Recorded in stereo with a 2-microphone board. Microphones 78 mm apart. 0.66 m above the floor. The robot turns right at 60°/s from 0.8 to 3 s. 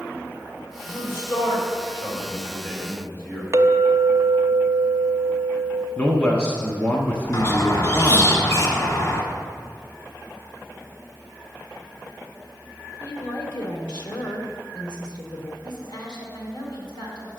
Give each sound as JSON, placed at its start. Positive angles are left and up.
{"t": 0.8, "sound": "a man speaking", "side_deg": 15, "distance_m": 4.0}
{"t": 3.5, "sound": "a clink", "side_deg": -40, "distance_m": 0.5}
{"t": 6.0, "sound": "a man speaking", "side_deg": 25, "distance_m": 1.1}
{"t": 7.3, "sound": "a squeak", "side_deg": 45, "distance_m": 1.4}
{"t": 13.0, "sound": "a woman speaking", "side_deg": 60, "distance_m": 1.6}
{"t": 15.6, "sound": "a woman speaking", "side_deg": 75, "distance_m": 3.5}